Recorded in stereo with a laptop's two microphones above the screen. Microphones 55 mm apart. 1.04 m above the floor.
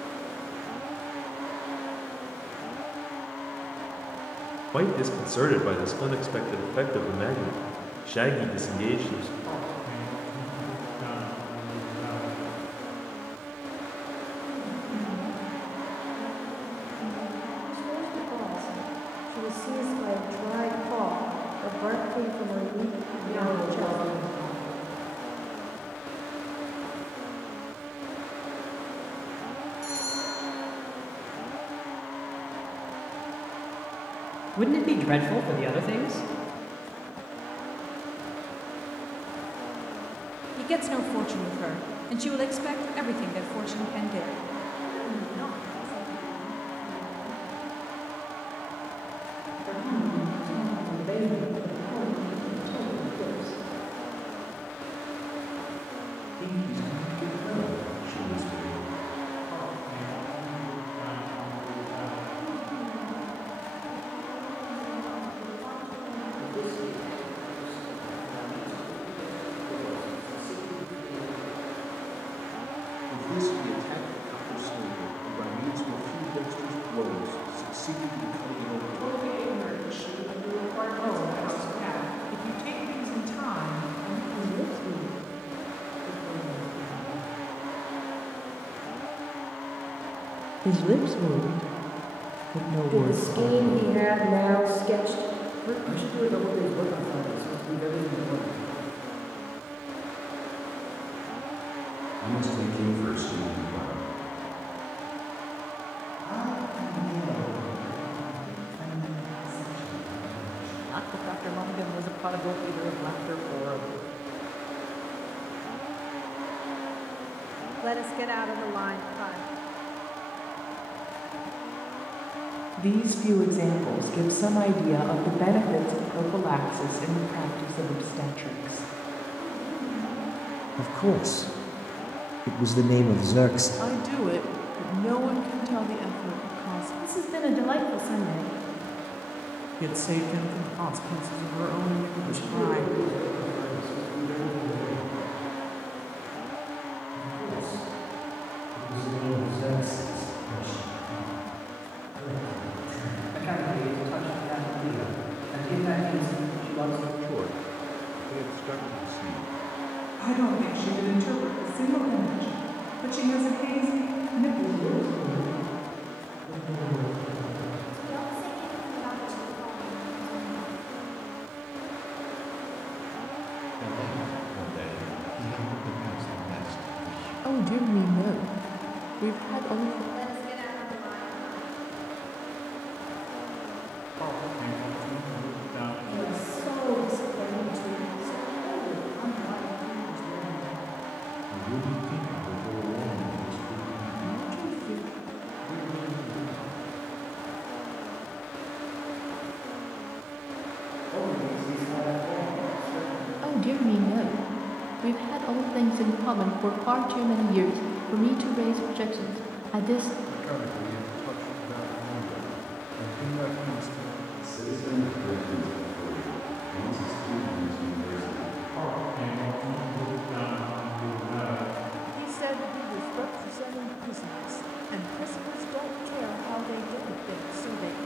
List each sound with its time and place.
4.7 s a man speaking: 20° left (ahead or behind), 1.0 m
9.4 s a man speaking: 55° left (ahead or behind), 3 m
14.4 s a woman speaking: 25° left (ahead or behind), 2 m
17.6 s a woman speaking: 55° right (ahead or behind), 1.2 m
23.2 s a woman speaking: 15° right (ahead or behind), 3.5 m
29.8 s a bell: 75° left (ahead or behind), 3.5 m
34.6 s a man speaking: 15° left (ahead or behind), 1.2 m
40.6 s a woman speaking: 5° left (ahead or behind), 0.7 m
44.9 s a woman speaking: 55° left (ahead or behind), 1.5 m
49.7 s a woman speaking: 70° left (ahead or behind), 2.5 m
56.4 s a man speaking: 75° left (ahead or behind), 1.8 m
59.5 s a man speaking: 75° left (ahead or behind), 3 m
62.4 s a woman speaking: 30° right (ahead or behind), 4 m
66.4 s a man speaking: 40° left (ahead or behind), 3.5 m
73.1 s a man speaking: 75° right (ahead or behind), 1.1 m
78.9 s a woman speaking: 5° left (ahead or behind), 3.5 m
81.0 s a woman speaking: 25° left (ahead or behind), 1.2 m
84.3 s a woman speaking: 85° right, 1.4 m
90.7 s a woman speaking: 15° right (ahead or behind), 0.8 m
92.9 s a woman speaking: 45° right (ahead or behind), 1.1 m
95.8 s a man speaking: 40° right (ahead or behind), 1.6 m
102.2 s a man speaking: 50° right (ahead or behind), 2.5 m
106.2 s a man speaking: 50° left (ahead or behind), 2.5 m
110.9 s a man speaking: 45° right (ahead or behind), 0.9 m
117.8 s a woman speaking: 40° right (ahead or behind), 0.6 m
122.8 s a woman speaking: 30° left (ahead or behind), 1.2 m
129.4 s a woman speaking: 70° right (ahead or behind), 3.5 m
130.8 s a man speaking: 85° left, 0.6 m
133.8 s a woman speaking: centre (ahead or behind), 0.6 m
137.0 s a woman speaking: 25° left (ahead or behind), 0.9 m
139.8 s a woman speaking: 45° right (ahead or behind), 0.9 m
142.2 s a man speaking: 25° left (ahead or behind), 3 m
147.2 s a man speaking: 40° left (ahead or behind), 4 m
153.3 s a man speaking: 30° left (ahead or behind), 3 m
157.2 s a man speaking: 45° right (ahead or behind), 0.7 m
160.2 s a woman speaking: 45° left (ahead or behind), 1.9 m
164.6 s a woman speaking: 15° right (ahead or behind), 4.5 m
167.9 s a woman speaking: 20° left (ahead or behind), 1.7 m
173.8 s a man speaking: 5° left (ahead or behind), 1.6 m
177.4 s a woman speaking: 60° left (ahead or behind), 0.5 m
180.1 s a woman speaking: 10° left (ahead or behind), 2.5 m
184.2 s a man speaking: 85° left, 1.5 m
186.1 s a woman speaking: 80° left, 1.7 m
191.5 s a man speaking: 25° right (ahead or behind), 1.0 m
194.2 s a man speaking: 65° left (ahead or behind), 1.3 m
201.1 s a man speaking: 30° left (ahead or behind), 2.5 m
203.4 s a woman speaking: 25° right (ahead or behind), 0.7 m
210.3 s a man speaking: 80° left, 1.3 m
214.4 s a man speaking: 60° left (ahead or behind), 2 m
218.7 s a man speaking: 25° right (ahead or behind), 3.5 m
222.2 s a woman speaking: 55° right (ahead or behind), 0.6 m